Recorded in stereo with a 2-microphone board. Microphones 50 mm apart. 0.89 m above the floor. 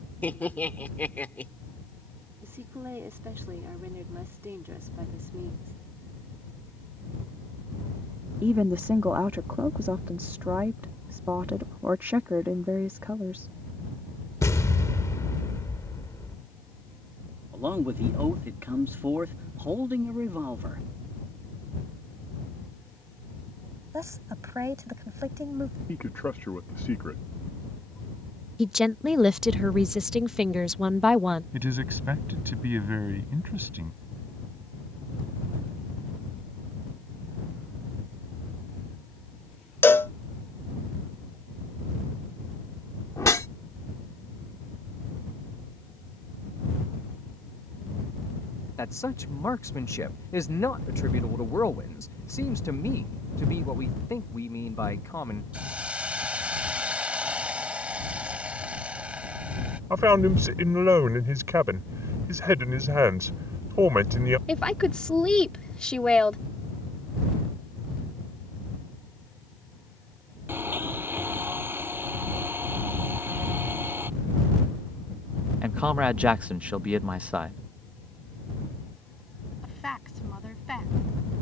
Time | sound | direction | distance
0.2 | laughter | 30° left (ahead or behind) | ?
2.4 | a woman speaking | 50° right (ahead or behind) | ?
8.4 | a woman speaking | 45° right (ahead or behind) | ?
14.4 | an explosion | 80° left | ?
17.5 | a man speaking | 45° right (ahead or behind) | ?
23.9 | a woman speaking | 70° right (ahead or behind) | ?
25.9 | a man speaking | 45° left (ahead or behind) | ?
28.6 | a woman speaking | 10° right (ahead or behind) | ?
31.5 | a man speaking | 40° right (ahead or behind) | ?
39.8 | a cowbell | 45° left (ahead or behind) | ?
43.2 | a whoosh | 80° left | ?
48.8 | a man speaking | 70° left (ahead or behind) | ?
55.5 | a hiss | 25° right (ahead or behind) | ?
59.9 | a man speaking | 65° right (ahead or behind) | ?
64.5 | a woman speaking | 20° left (ahead or behind) | ?
70.5 | a blender | 45° right (ahead or behind) | ?
75.6 | a man speaking | 25° right (ahead or behind) | ?
79.6 | a woman speaking | 5° left (ahead or behind) | ?